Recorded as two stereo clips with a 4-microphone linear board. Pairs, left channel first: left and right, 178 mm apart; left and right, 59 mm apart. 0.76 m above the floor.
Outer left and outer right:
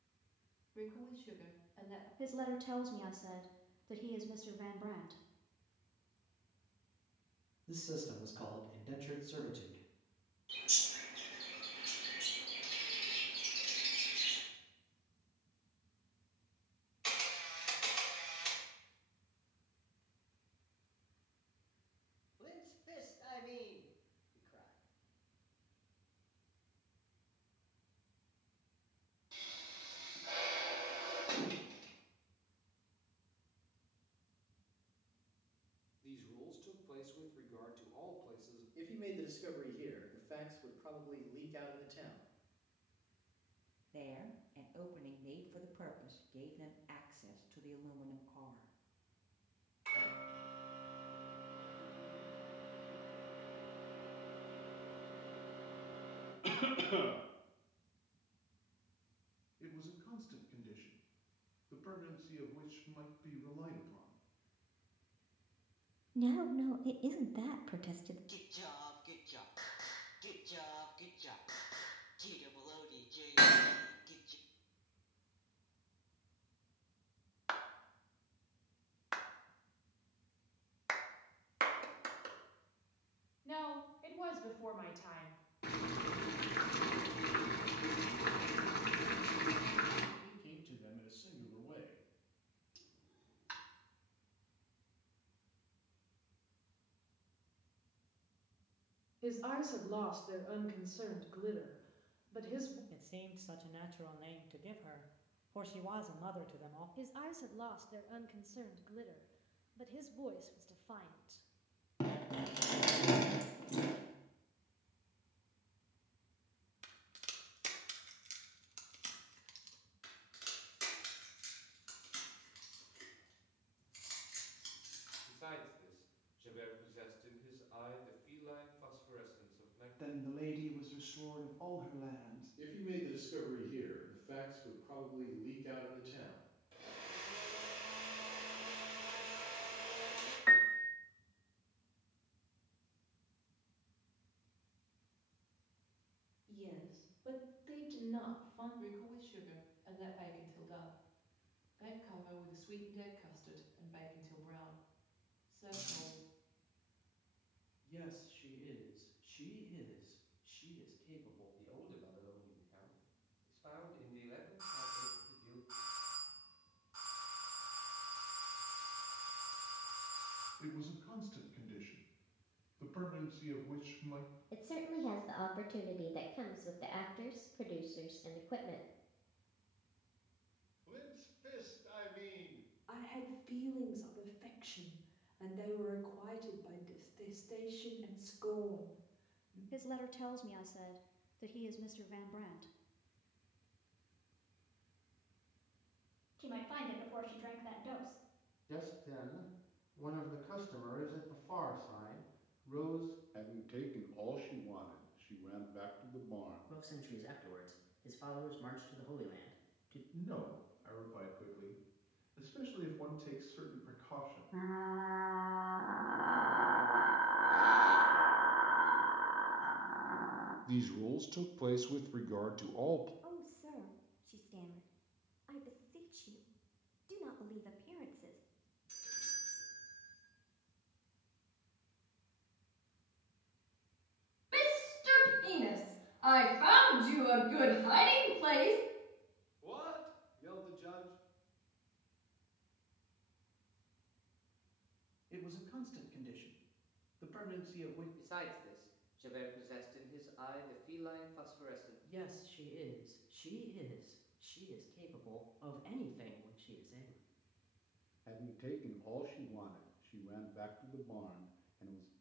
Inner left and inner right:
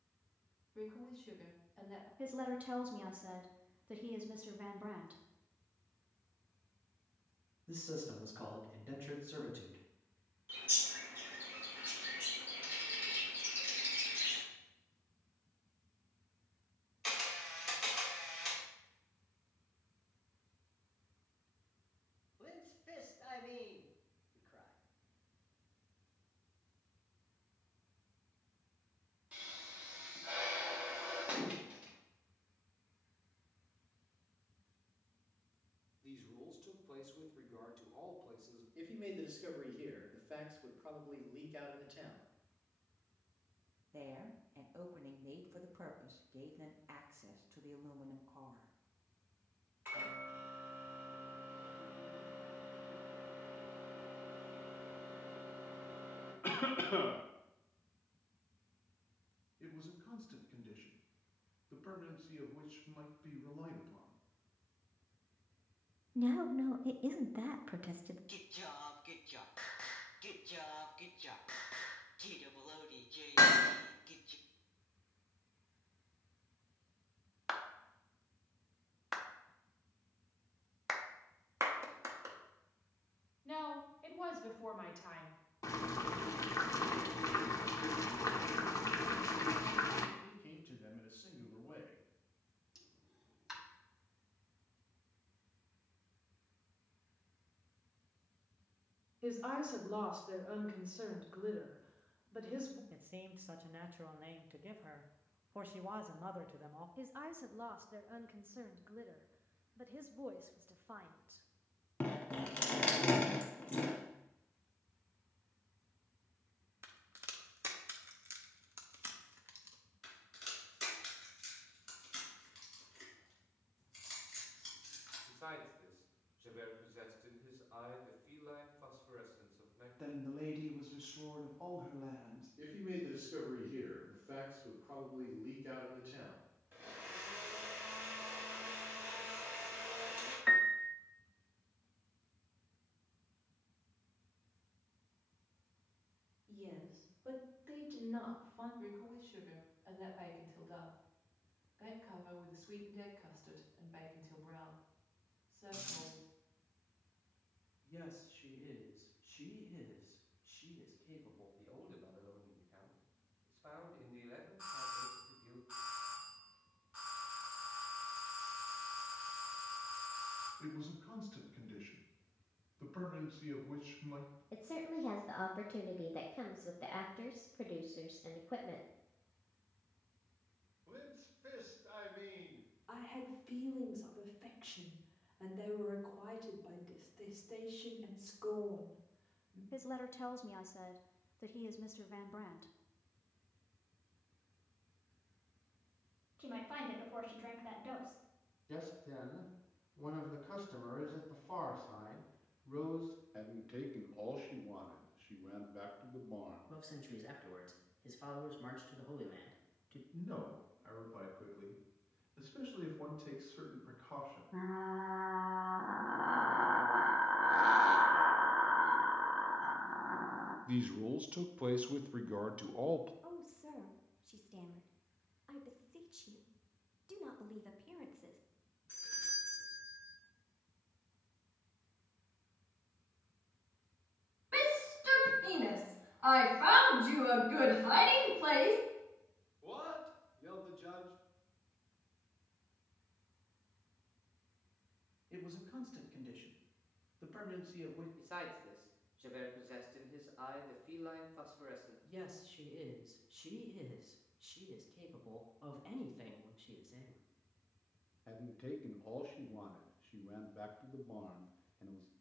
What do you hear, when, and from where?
0.8 s a woman speaking: 10° left (ahead or behind), 1.6 m
2.2 s a woman speaking: 25° right (ahead or behind), 0.8 m
7.7 s a man speaking: 35° right (ahead or behind), 3.5 m
10.5 s a bird: 40° right (ahead or behind), 1.8 m
17.0 s a camera shutter: centre (ahead or behind), 2 m
22.4 s a man speaking: 25° left (ahead or behind), 1.3 m
29.3 s a pop: 25° right (ahead or behind), 1.4 m
36.0 s a man speaking: centre (ahead or behind), 2 m
38.8 s a man speaking: 20° right (ahead or behind), 1.5 m
43.9 s a woman speaking: 50° right (ahead or behind), 0.7 m
49.9 s a microwave: 40° right (ahead or behind), 2 m
56.4 s a cough: 40° left (ahead or behind), 1.1 m
59.6 s a man speaking: 15° left (ahead or behind), 2.5 m
66.2 s a woman speaking: 30° right (ahead or behind), 0.5 m
68.3 s singing: 25° left (ahead or behind), 0.6 m
73.4 s hammering: 80° left, 1.1 m
77.5 s a clap: 5° right (ahead or behind), 0.6 m
81.6 s a clap: 60° right (ahead or behind), 0.9 m
83.5 s a woman speaking: 20° left (ahead or behind), 1.4 m
85.6 s boiling: 75° left (ahead or behind), 0.6 m
90.2 s a man speaking: 35° left (ahead or behind), 1.5 m
92.8 s a pop: 10° right (ahead or behind), 1.0 m
99.2 s a woman speaking: 25° right (ahead or behind), 1.4 m
102.9 s a man speaking: 35° right (ahead or behind), 0.6 m
107.0 s a woman speaking: 40° right (ahead or behind), 0.5 m
112.0 s dripping: 25° left (ahead or behind), 1.2 m
116.8 s a crack: 45° right (ahead or behind), 0.7 m
120.0 s a crack: centre (ahead or behind), 3 m
125.3 s a man speaking: 45° right (ahead or behind), 2 m
130.0 s a woman speaking: 10° right (ahead or behind), 0.9 m
132.6 s a man speaking: 35° right (ahead or behind), 1.8 m
136.7 s a blender: 35° right (ahead or behind), 1.9 m
140.5 s a piano: 10° left (ahead or behind), 0.5 m
146.5 s a woman speaking: 35° right (ahead or behind), 2 m
148.8 s a woman speaking: 35° right (ahead or behind), 3 m
155.7 s a dropped coin: 20° left (ahead or behind), 2 m
157.8 s a woman speaking: 55° left (ahead or behind), 1.5 m
161.6 s a man speaking: 35° right (ahead or behind), 3 m
164.6 s a doorbell: 20° right (ahead or behind), 3.5 m
170.6 s a man speaking: 15° right (ahead or behind), 3 m
174.5 s a woman speaking: 30° left (ahead or behind), 0.6 m
180.9 s a man speaking: 50° right (ahead or behind), 1.4 m
182.9 s a woman speaking: centre (ahead or behind), 2 m
189.7 s a woman speaking: 50° left (ahead or behind), 0.5 m
196.4 s a woman speaking: 25° right (ahead or behind), 1.4 m
198.7 s a man speaking: 10° left (ahead or behind), 2.5 m
203.3 s a man speaking: 5° right (ahead or behind), 1.3 m
206.7 s a man speaking: 15° left (ahead or behind), 1.6 m
210.1 s a man speaking: 10° right (ahead or behind), 2 m
214.5 s frying: 5° right (ahead or behind), 0.9 m
220.7 s a man speaking: 25° right (ahead or behind), 0.5 m
223.2 s a woman speaking: 10° right (ahead or behind), 0.8 m
228.9 s a doorbell: 35° right (ahead or behind), 2.5 m
234.5 s a shout: 35° right (ahead or behind), 3.5 m
239.6 s a man speaking: 5° right (ahead or behind), 2.5 m
245.3 s a man speaking: 15° right (ahead or behind), 2 m
248.2 s a man speaking: 25° right (ahead or behind), 1.3 m
252.1 s a woman speaking: 5° right (ahead or behind), 1.1 m
258.3 s a man speaking: 15° left (ahead or behind), 0.6 m